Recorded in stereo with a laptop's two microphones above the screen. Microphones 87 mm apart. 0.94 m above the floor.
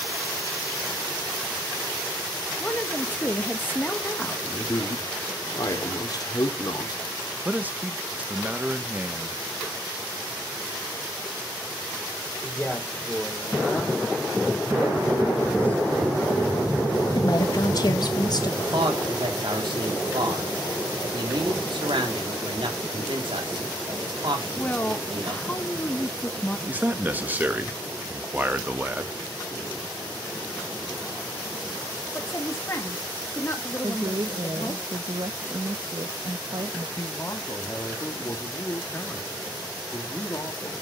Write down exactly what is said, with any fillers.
One of them, too, had smelled out. Indeed. I almost hope not. Let us keep the matter in hand. Yes, boy. Mother tears from the stove. Hard to get our sleep apart. The immediate surroundings were enough to convince us that it's possible. Well, how will you put my... Is that necessary? Inquired the lad. What said his friend? Did not the little one know? The direct initiative and fight of the Marshal, however, was a real talent. The real awful.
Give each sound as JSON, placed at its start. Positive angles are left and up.
{"t": 2.6, "sound": "a woman speaking", "side_deg": 20, "distance_m": 1.2}
{"t": 4.5, "sound": "a man speaking", "side_deg": 50, "distance_m": 2.5}
{"t": 7.5, "sound": "a man speaking", "side_deg": -20, "distance_m": 0.7}
{"t": 12.4, "sound": "a man speaking", "side_deg": 10, "distance_m": 3.0}
{"t": 17.1, "sound": "a woman speaking", "side_deg": 50, "distance_m": 1.3}
{"t": 18.6, "sound": "a man speaking", "side_deg": -70, "distance_m": 2.5}
{"t": 24.6, "sound": "a woman speaking", "side_deg": 20, "distance_m": 0.7}
{"t": 26.7, "sound": "a man speaking", "side_deg": -20, "distance_m": 1.0}
{"t": 32.1, "sound": "a woman speaking", "side_deg": 30, "distance_m": 1.6}
{"t": 33.8, "sound": "a woman speaking", "side_deg": -60, "distance_m": 0.8}
{"t": 37.0, "sound": "a man speaking", "side_deg": 35, "distance_m": 1.3}